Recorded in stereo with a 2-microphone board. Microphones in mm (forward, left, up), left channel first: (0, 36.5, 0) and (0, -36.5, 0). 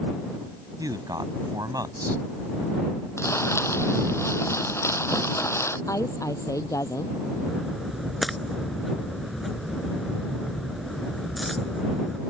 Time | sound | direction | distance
0.8 | a man speaking | 60° right (ahead or behind) | ?
3.2 | crumpling | 40° left (ahead or behind) | ?
5.9 | a woman speaking | 50° left (ahead or behind) | ?
7.5 | a splash | centre (ahead or behind) | ?